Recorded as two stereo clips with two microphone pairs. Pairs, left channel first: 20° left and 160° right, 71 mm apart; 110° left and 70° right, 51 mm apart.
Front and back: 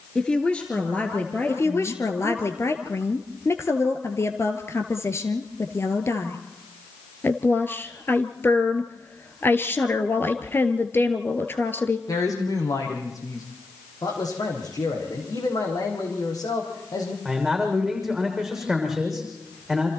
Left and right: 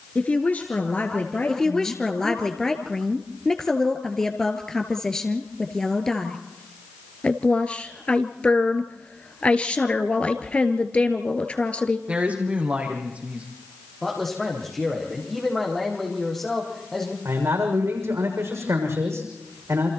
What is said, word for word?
If you wish for a lively bright If you wish for a lively bright green, mix a little of the above composition with yellow dye. I blush, I burn, I shudder while I pen the damnable atrocity. There is moonlight in these music. Thoughtless friends jeer at it, and even my landlady herself has... I am not alluding to unofficial skirmishes, and I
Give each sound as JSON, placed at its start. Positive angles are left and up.
{"t": 0.1, "sound": "a woman speaking", "azimuth_deg": 85, "distance_m": 1.8}
{"t": 1.5, "sound": "a woman speaking", "azimuth_deg": 40, "distance_m": 1.9}
{"t": 7.2, "sound": "a woman speaking", "azimuth_deg": 60, "distance_m": 1.7}
{"t": 12.1, "sound": "a woman speaking", "azimuth_deg": -5, "distance_m": 5.0}
{"t": 14.0, "sound": "a man speaking", "azimuth_deg": 30, "distance_m": 6.0}
{"t": 17.2, "sound": "a man speaking", "azimuth_deg": -70, "distance_m": 7.0}